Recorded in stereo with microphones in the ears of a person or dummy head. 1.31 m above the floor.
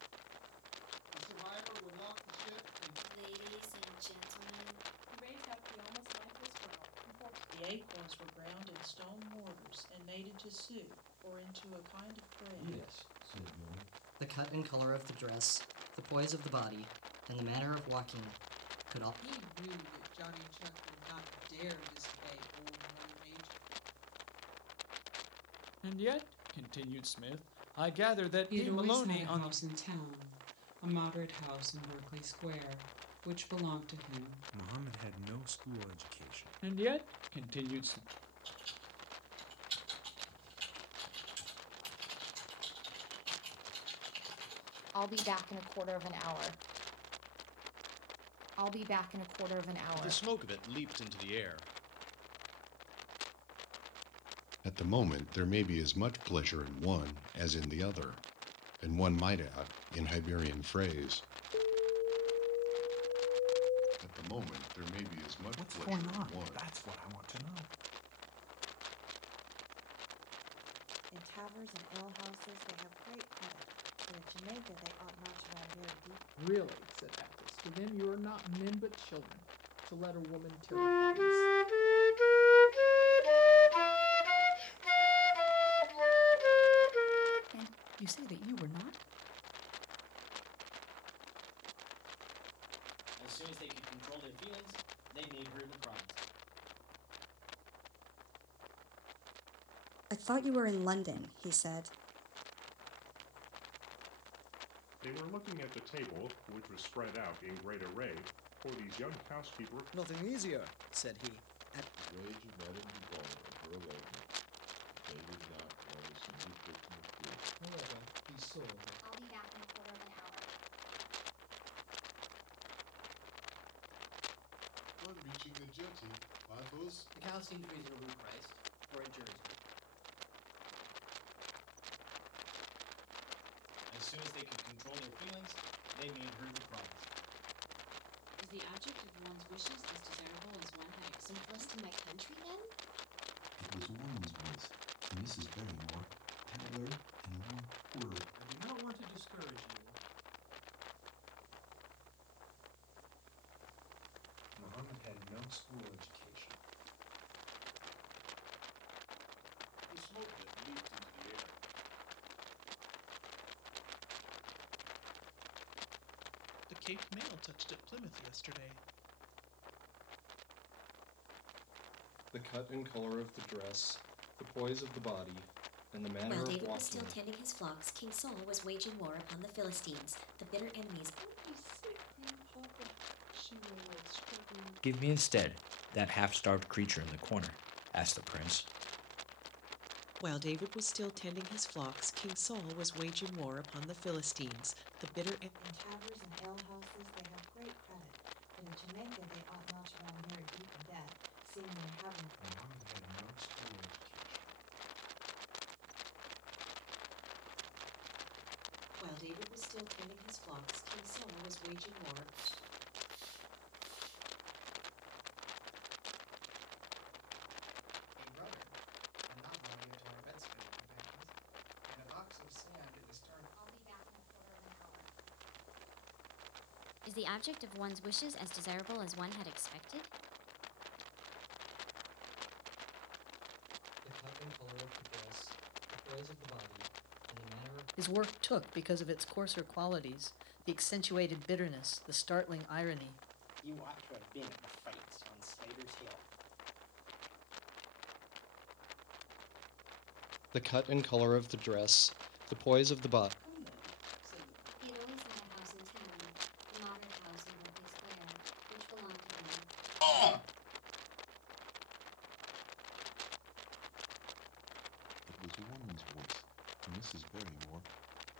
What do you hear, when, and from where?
1.1 s a woman speaking: 60° right (ahead or behind), 3.5 m
3.0 s a woman speaking: 65° right (ahead or behind), 2.5 m
5.1 s a woman speaking: 5° left (ahead or behind), 2.5 m
7.5 s a woman speaking: 30° right (ahead or behind), 2 m
12.6 s a man speaking: 65° right (ahead or behind), 3 m
14.2 s a man speaking: 80° right, 1.1 m
19.2 s a woman speaking: 60° left (ahead or behind), 2 m
25.8 s a man speaking: 65° left (ahead or behind), 0.7 m
28.5 s a woman speaking: 50° right (ahead or behind), 1.9 m
34.5 s a man speaking: 65° right (ahead or behind), 0.5 m
36.6 s a man speaking: 10° right (ahead or behind), 0.8 m
38.1 s typing on a keyboard: 30° right (ahead or behind), 5 m
44.9 s a woman speaking: 15° left (ahead or behind), 1.2 m
48.6 s a woman speaking: 40° right (ahead or behind), 0.6 m
50.0 s a man speaking: 40° left (ahead or behind), 0.8 m
54.6 s a man speaking: 40° left (ahead or behind), 0.5 m
61.5 s an alarm: 55° left (ahead or behind), 0.6 m
64.0 s a man speaking: centre (ahead or behind), 1.6 m
65.6 s a man speaking: 10° right (ahead or behind), 1.0 m
71.1 s a woman speaking: 15° right (ahead or behind), 1.5 m
76.4 s a woman speaking: 50° left (ahead or behind), 0.7 m
80.7 s a flute: 5° left (ahead or behind), 0.7 m
87.5 s a woman speaking: 60° left (ahead or behind), 0.6 m
93.2 s a man speaking: 20° left (ahead or behind), 2.5 m
100.1 s a woman speaking: 25° right (ahead or behind), 0.6 m
105.0 s a man speaking: 55° left (ahead or behind), 1.2 m
109.9 s a man speaking: 50° left (ahead or behind), 0.6 m
112.0 s a man speaking: 25° right (ahead or behind), 1.2 m
117.6 s a man speaking: 50° right (ahead or behind), 1.6 m
119.0 s a woman speaking: centre (ahead or behind), 3 m
125.0 s a man speaking: 65° left (ahead or behind), 2.5 m
127.2 s a man speaking: 55° left (ahead or behind), 2.5 m
133.9 s a man speaking: 15° left (ahead or behind), 2.5 m
138.4 s a woman speaking: 50° right (ahead or behind), 3.5 m
141.3 s a woman speaking: 30° right (ahead or behind), 1.6 m
143.6 s a man speaking: 20° left (ahead or behind), 2.5 m
148.3 s a man speaking: 75° right (ahead or behind), 1.8 m
154.6 s a man speaking: 20° right (ahead or behind), 6 m
159.8 s a man speaking: 50° left (ahead or behind), 3.5 m
166.7 s a woman speaking: 65° left (ahead or behind), 1.3 m
172.3 s a man speaking: 10° left (ahead or behind), 1.8 m
176.3 s a woman speaking: 75° left (ahead or behind), 1.9 m
181.2 s a woman speaking: 35° right (ahead or behind), 2 m
184.8 s a man speaking: 50° left (ahead or behind), 0.7 m
190.2 s a woman speaking: centre (ahead or behind), 0.6 m
195.6 s a woman speaking: 30° right (ahead or behind), 4 m
202.4 s a man speaking: 20° right (ahead or behind), 5 m
209.0 s a woman speaking: 20° right (ahead or behind), 4 m
212.3 s a splash: 60° right (ahead or behind), 3.5 m
218.2 s a man speaking: 60° right (ahead or behind), 3.5 m
223.6 s a woman speaking: 40° right (ahead or behind), 5 m
227.1 s a woman speaking: 65° left (ahead or behind), 0.6 m
234.0 s a man speaking: 30° right (ahead or behind), 4.5 m
238.0 s a man speaking: 75° left (ahead or behind), 0.8 m
243.6 s a man speaking: 15° left (ahead or behind), 2 m
250.5 s a man speaking: 50° left (ahead or behind), 0.5 m
253.4 s a woman speaking: 15° right (ahead or behind), 6.5 m
254.8 s a woman speaking: 40° right (ahead or behind), 3.5 m
260.0 s a shout: 80° left, 1.5 m
265.3 s a man speaking: 5° left (ahead or behind), 0.7 m